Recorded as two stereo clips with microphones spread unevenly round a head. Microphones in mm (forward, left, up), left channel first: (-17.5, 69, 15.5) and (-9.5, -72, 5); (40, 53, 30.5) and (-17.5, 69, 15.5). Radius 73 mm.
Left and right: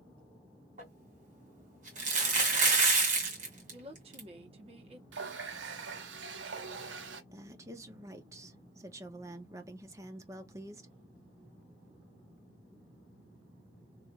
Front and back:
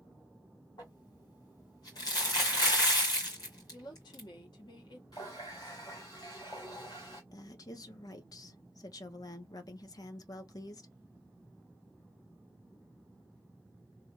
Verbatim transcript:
You look to me to be it. That is right, said Chauvelin, rubbing his hands, well pleased.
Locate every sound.
0.8 s crumpling: 55° right, 2 m
3.7 s a woman speaking: 35° right, 1.2 m
5.1 s a running tap: 80° right, 0.8 m
7.3 s a woman speaking: 25° right, 0.8 m